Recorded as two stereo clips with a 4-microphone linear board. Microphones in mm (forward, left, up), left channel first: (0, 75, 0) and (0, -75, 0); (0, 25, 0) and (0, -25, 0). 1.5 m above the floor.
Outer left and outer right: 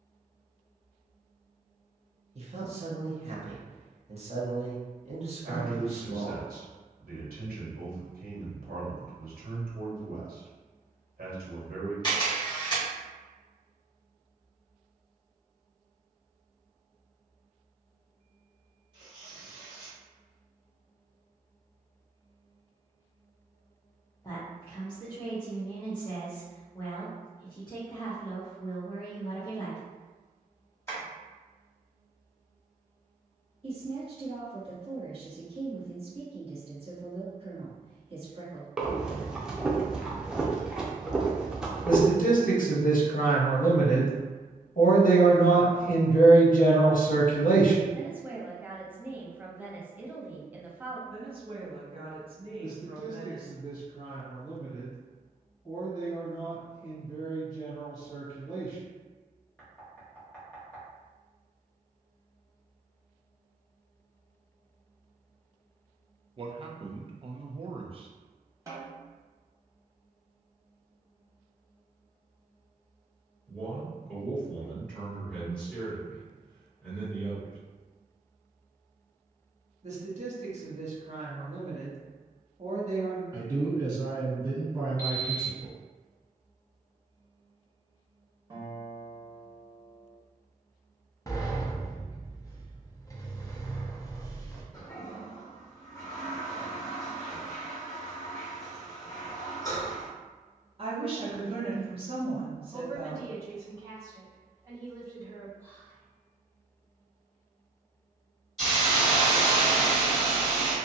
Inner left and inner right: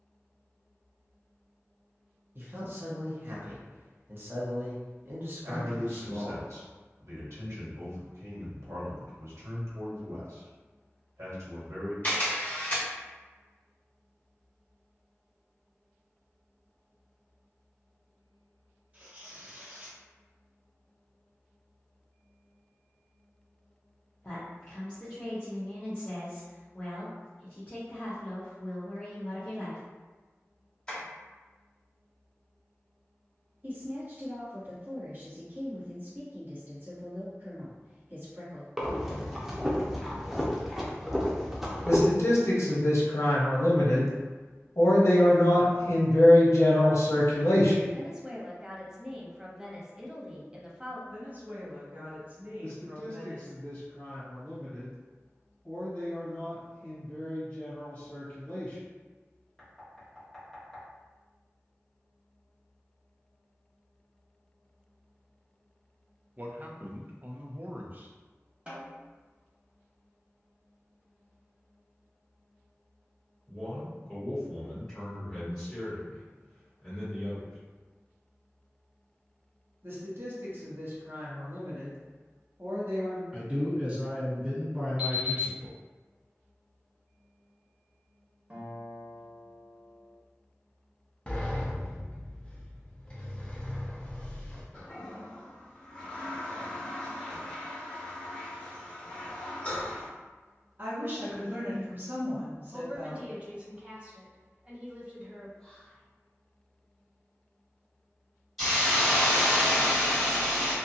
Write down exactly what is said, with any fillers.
He felt suddenly happy and suddenly After indescribably this small. success, the attention both of king and parliament was turned toward the west, as to a very But comes the trades union and says, well, if you take the half loaf, we'll worry you out of your life. He snatched it off with a flourish as he came within speaking distance of the little colonel, his freckled. The statistics of this crime are limited, or they are not in very general circulation. Venezuela got its name from Venice, Italy, in the following. Venezuela got its name The from Venice. statistics of this crime are limited, or they are not in very general circulation. What happened on the Horus? One, a wolf woman turned her head and stared at me, and then the others. The statistics of this crime are limited, or they are. I do as I am bidden by my principal. I wish I could learn it from someone, said Over Belle. Medea Jason cast it, and he lifted her up high.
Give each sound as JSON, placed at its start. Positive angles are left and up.
{"t": 2.4, "sound": "a man speaking", "side_deg": -45, "distance_m": 0.8}
{"t": 5.4, "sound": "a man speaking", "side_deg": -80, "distance_m": 1.2}
{"t": 12.0, "sound": "a camera shutter", "side_deg": 30, "distance_m": 1.2}
{"t": 18.9, "sound": "tearing paper", "side_deg": -30, "distance_m": 1.6}
{"t": 24.2, "sound": "a woman speaking", "side_deg": 30, "distance_m": 0.7}
{"t": 30.9, "sound": "tapping", "side_deg": 15, "distance_m": 1.4}
{"t": 33.6, "sound": "a woman speaking", "side_deg": -40, "distance_m": 1.4}
{"t": 38.8, "sound": "breathing", "side_deg": -5, "distance_m": 0.5}
{"t": 41.9, "sound": "a man speaking", "side_deg": 65, "distance_m": 0.8}
{"t": 47.9, "sound": "a woman speaking", "side_deg": -15, "distance_m": 0.6}
{"t": 51.1, "sound": "a woman speaking", "side_deg": -35, "distance_m": 1.0}
{"t": 52.6, "sound": "a man speaking", "side_deg": 25, "distance_m": 1.6}
{"t": 59.6, "sound": "knocking", "side_deg": 10, "distance_m": 1.0}
{"t": 66.4, "sound": "a man speaking", "side_deg": -35, "distance_m": 0.5}
{"t": 68.7, "sound": "a snare drum", "side_deg": -20, "distance_m": 1.0}
{"t": 73.5, "sound": "a man speaking", "side_deg": 10, "distance_m": 1.4}
{"t": 79.8, "sound": "a man speaking", "side_deg": -50, "distance_m": 1.0}
{"t": 83.3, "sound": "a man speaking", "side_deg": -20, "distance_m": 1.9}
{"t": 85.0, "sound": "an alarm clock", "side_deg": -25, "distance_m": 0.9}
{"t": 88.5, "sound": "a guitar", "side_deg": -30, "distance_m": 1.0}
{"t": 91.3, "sound": "a sliding door", "side_deg": 20, "distance_m": 0.5}
{"t": 94.7, "sound": "a toilet flushing", "side_deg": 20, "distance_m": 0.9}
{"t": 100.8, "sound": "a woman speaking", "side_deg": -40, "distance_m": 1.1}
{"t": 102.7, "sound": "a woman speaking", "side_deg": -20, "distance_m": 1.7}
{"t": 105.6, "sound": "whispering", "side_deg": 15, "distance_m": 0.8}
{"t": 108.6, "sound": "a hiss", "side_deg": 0, "distance_m": 1.7}